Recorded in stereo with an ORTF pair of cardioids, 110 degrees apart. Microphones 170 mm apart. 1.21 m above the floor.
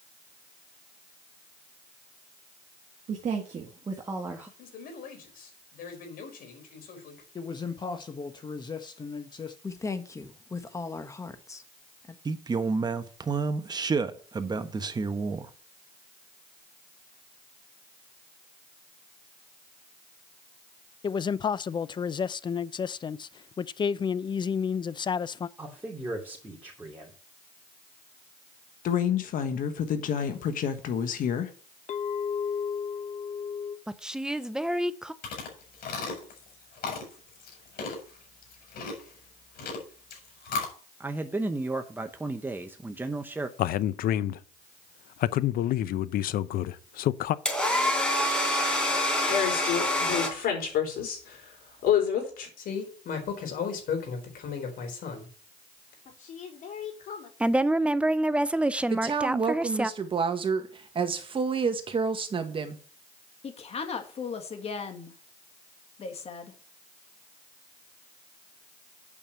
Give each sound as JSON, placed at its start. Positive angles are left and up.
{"t": 3.1, "sound": "a woman speaking", "azimuth_deg": -50, "distance_m": 1.6}
{"t": 4.6, "sound": "a man speaking", "azimuth_deg": 65, "distance_m": 4.5}
{"t": 7.3, "sound": "a man speaking", "azimuth_deg": 30, "distance_m": 1.1}
{"t": 9.6, "sound": "a woman speaking", "azimuth_deg": 20, "distance_m": 1.4}
{"t": 12.2, "sound": "a man speaking", "azimuth_deg": -25, "distance_m": 1.2}
{"t": 21.0, "sound": "a man speaking", "azimuth_deg": 30, "distance_m": 0.5}
{"t": 25.6, "sound": "a man speaking", "azimuth_deg": -10, "distance_m": 3.0}
{"t": 28.9, "sound": "a woman speaking", "azimuth_deg": 60, "distance_m": 1.3}
{"t": 31.9, "sound": "a clink", "azimuth_deg": 50, "distance_m": 0.9}
{"t": 33.9, "sound": "a woman speaking", "azimuth_deg": -5, "distance_m": 0.8}
{"t": 35.2, "sound": "chewing", "azimuth_deg": 70, "distance_m": 5.0}
{"t": 41.0, "sound": "a man speaking", "azimuth_deg": -10, "distance_m": 0.9}
{"t": 43.6, "sound": "a man speaking", "azimuth_deg": 65, "distance_m": 0.7}
{"t": 47.5, "sound": "a hair dryer", "azimuth_deg": 5, "distance_m": 3.0}
{"t": 49.3, "sound": "a woman speaking", "azimuth_deg": 70, "distance_m": 4.5}
{"t": 52.6, "sound": "a man speaking", "azimuth_deg": 65, "distance_m": 4.0}
{"t": 56.0, "sound": "a woman speaking", "azimuth_deg": 60, "distance_m": 4.0}
{"t": 57.4, "sound": "a woman speaking", "azimuth_deg": -5, "distance_m": 0.6}
{"t": 58.9, "sound": "a woman speaking", "azimuth_deg": -35, "distance_m": 1.8}
{"t": 63.4, "sound": "a woman speaking", "azimuth_deg": 40, "distance_m": 2.0}